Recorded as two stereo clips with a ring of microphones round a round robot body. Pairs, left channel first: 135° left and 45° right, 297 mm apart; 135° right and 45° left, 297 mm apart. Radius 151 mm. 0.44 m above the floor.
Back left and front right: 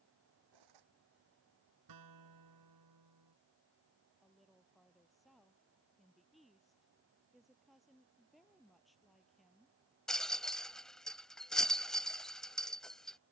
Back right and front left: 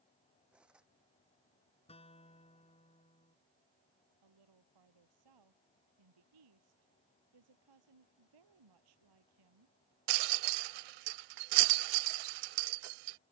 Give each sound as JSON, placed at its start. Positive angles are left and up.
{"t": 0.5, "sound": "cutlery clinking", "azimuth_deg": -40}
{"t": 1.9, "sound": "a guitar", "azimuth_deg": -65}
{"t": 4.2, "sound": "a woman speaking", "azimuth_deg": 45}
{"t": 10.1, "sound": "a rattle", "azimuth_deg": 45}